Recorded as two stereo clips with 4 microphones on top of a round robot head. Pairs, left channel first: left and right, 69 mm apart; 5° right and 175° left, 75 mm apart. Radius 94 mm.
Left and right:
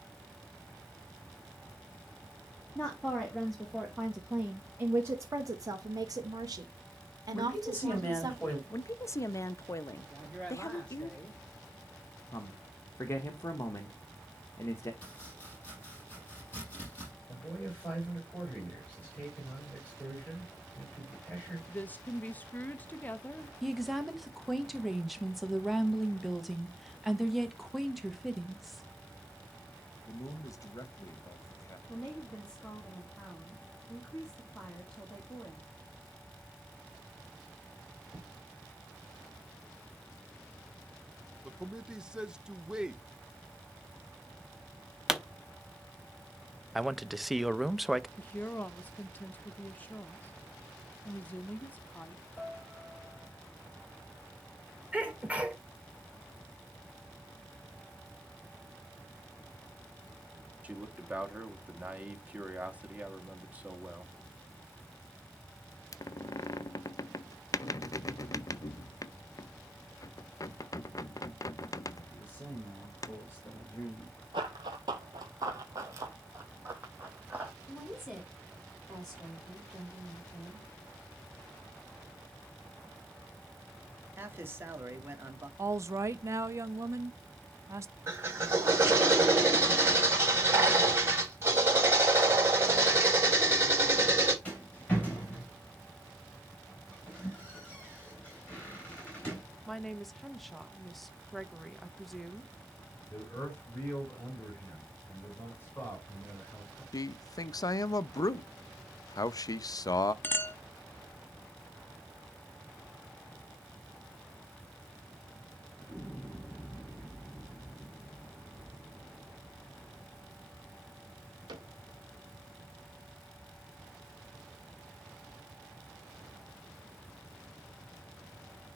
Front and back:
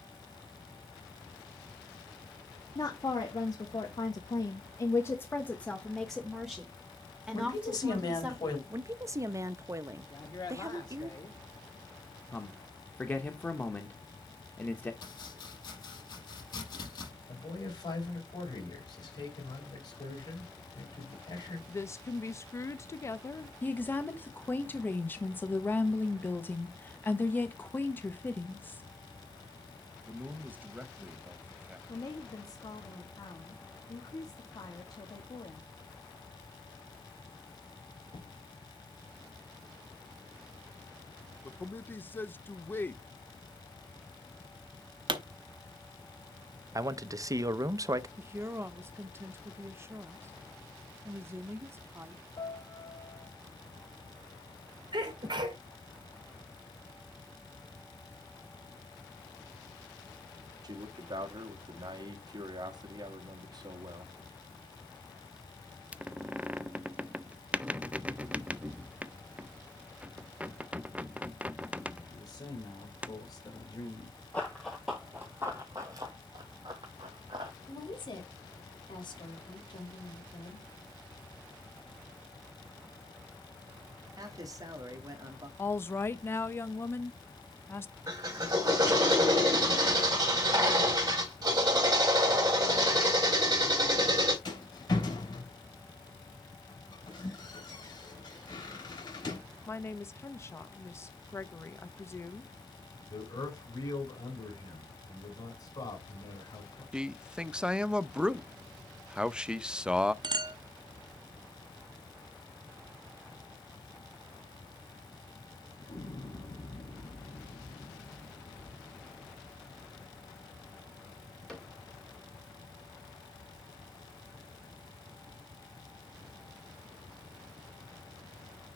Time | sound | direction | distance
2.8 | a woman speaking | 15° left | 1.9 m
7.3 | a woman speaking | 25° left | 4.5 m
8.7 | a woman speaking | 130° left | 0.6 m
10.1 | a man speaking | 15° left | 2.5 m
12.3 | a man speaking | 55° left | 1.1 m
15.0 | chopping | 20° left | 5.5 m
17.3 | a man speaking | 20° left | 5.5 m
21.7 | a woman speaking | 35° left | 0.6 m
23.6 | a woman speaking | straight ahead | 1.0 m
30.1 | a man speaking | 110° left | 1.1 m
31.9 | a woman speaking | 15° left | 1.6 m
38.1 | an explosion | 25° right | 1.3 m
41.5 | a man speaking | 25° right | 0.6 m
45.1 | a pop | 170° right | 0.7 m
46.8 | a man speaking | straight behind | 0.6 m
48.2 | a woman speaking | 140° left | 0.9 m
52.4 | a piano | 5° left | 3 m
54.9 | a sneeze | 160° right | 2.5 m
60.6 | a man speaking | 160° right | 1.5 m
65.9 | a squeak | 105° left | 0.6 m
72.1 | a man speaking | 30° left | 4 m
74.3 | running footsteps | 85° right | 1.2 m
77.7 | a woman speaking | straight ahead | 4 m
84.2 | a man speaking | 145° right | 1.6 m
85.6 | a woman speaking | 55° right | 0.7 m
88.1 | a drill | 145° right | 3.5 m
94.5 | a rattle | 20° left | 4 m
99.7 | a woman speaking | 5° left | 1.0 m
103.1 | a man speaking | 25° left | 4.5 m
106.9 | a man speaking | 95° left | 0.6 m
110.2 | a clink | 150° left | 1.1 m
115.8 | an explosion | 25° left | 5 m
121.5 | a cupboard door | 90° right | 1.9 m